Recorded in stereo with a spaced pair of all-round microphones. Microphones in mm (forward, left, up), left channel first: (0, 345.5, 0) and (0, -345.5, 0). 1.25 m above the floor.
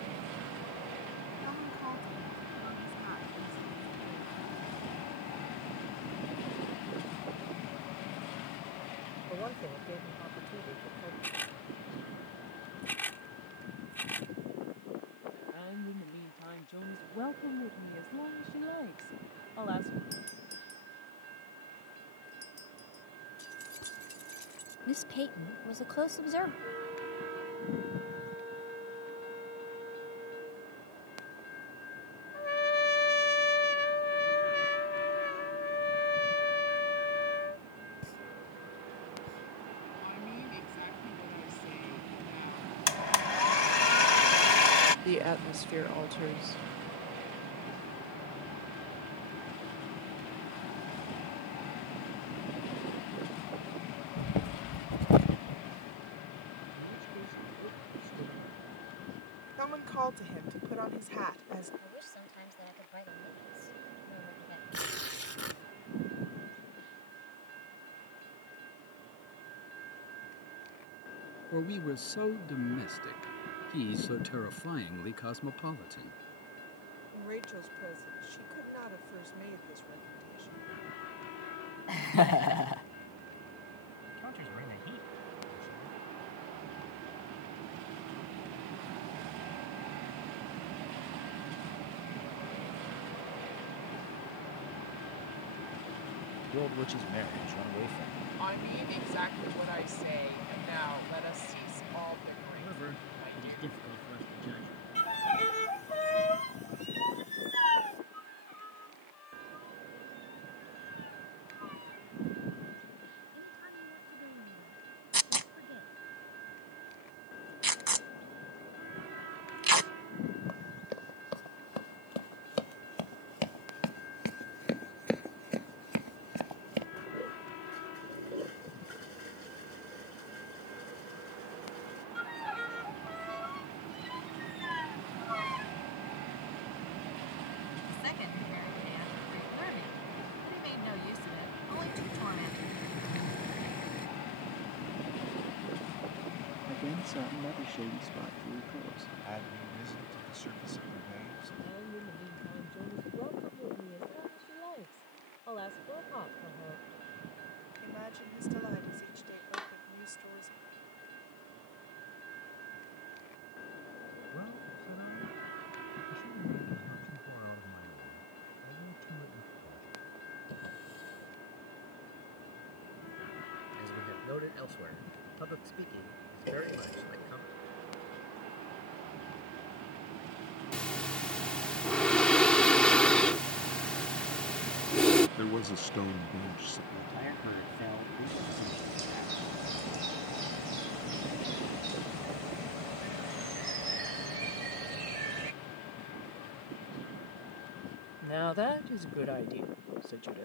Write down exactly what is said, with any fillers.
For one thing, it gave me opportunity to focus. And in the meantime, Joan is welcome with me as long as she likes. I'll ask her. Miss Peyton was a close observer. The atmosphere alters. Someone called to him to put on his hat as... I wish sometimes that I could write a notice. For we were so domestic. He so terrifyingly cosmopolitan. In Rachel's presence, she could not have first made this reputation. Counters bring the heat. The old witch's marriage, run away from it. I mean exactly what I say, and now let us cease all bickering. However, it is difficult for us to judge. Saw another shady spot through the clothes. Had we risen to the surface of the waves? And in the meantime, Joan is welcome with me as long as she likes. I'll ask for a pot for her. Imagine his delight as each day opened new stores. Well, said I, I shouldn't make these not too far out of my own. I will to it with pleasure. As we have noted elsewhere, public speaking very much like comedy. There was a stone bench. The entire herd fell into the sea. Now that is a good idea, said Judith.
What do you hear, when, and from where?
1.4 s a woman speaking: 35° right (ahead or behind); by 4.3 s 50° right (ahead or behind)
9.3 s a man speaking: 5° left (ahead or behind)
11.2 s a camera shutter: 5° left (ahead or behind)
15.5 s a woman speaking: 45° left (ahead or behind)
20.1 s a doorbell: 50° right (ahead or behind)
23.4 s keys jangling: 30° left (ahead or behind)
24.9 s a woman speaking: 45° left (ahead or behind)
26.6 s a flute: 65° left (ahead or behind)
32.3 s a trumpet: 15° left (ahead or behind)
38.0 s a pop: 60° right (ahead or behind)
40.0 s a woman speaking: 10° left (ahead or behind)
42.9 s a blender: 40° left (ahead or behind)
45.0 s a woman speaking: 80° right
54.2 s breathing: 45° left (ahead or behind)
56.8 s a man speaking: 60° right (ahead or behind)
59.6 s a woman speaking: 60° right (ahead or behind)
61.8 s a woman speaking: 75° left (ahead or behind)
64.7 s tearing paper: 20° right (ahead or behind)
71.5 s a man speaking: 25° left (ahead or behind)
77.1 s a woman speaking: 70° right (ahead or behind)
81.9 s laughter: 30° left (ahead or behind)
84.1 s a man speaking: 30° right (ahead or behind)
96.5 s a man speaking: 55° left (ahead or behind)
98.4 s a woman speaking: 35° left (ahead or behind)
102.6 s a man speaking: 15° left (ahead or behind)
105.0 s a violin: 10° left (ahead or behind)
108.1 s a violin: 60° left (ahead or behind)
113.3 s a woman speaking: 35° right (ahead or behind)
115.1 s tearing paper: 30° right (ahead or behind)
120.5 s running footsteps: 65° left (ahead or behind); by 126.9 s 45° right (ahead or behind)
127.0 s a toilet flushing: 85° left
132.2 s a violin: centre (ahead or behind)
137.9 s a woman speaking: 60° left (ahead or behind)
141.7 s boiling: 10° left (ahead or behind)
143.1 s a phone buzzing: 80° left
146.7 s a man speaking: centre (ahead or behind)
149.2 s a man speaking: centre (ahead or behind)
151.6 s a woman speaking: 10° left (ahead or behind)
157.8 s a woman speaking: 60° right (ahead or behind)
159.5 s a clap: centre (ahead or behind)
164.3 s a man speaking: 25° left (ahead or behind)
170.5 s a drawer: 70° left (ahead or behind)
173.8 s a man speaking: 55° left (ahead or behind)
176.4 s a drawer: 85° left
180.7 s breathing: centre (ahead or behind)
185.4 s a man speaking: 20° left (ahead or behind)
186.9 s a man speaking: 35° left (ahead or behind)
188.3 s a bird: 50° right (ahead or behind)
198.2 s a woman speaking: 55° left (ahead or behind)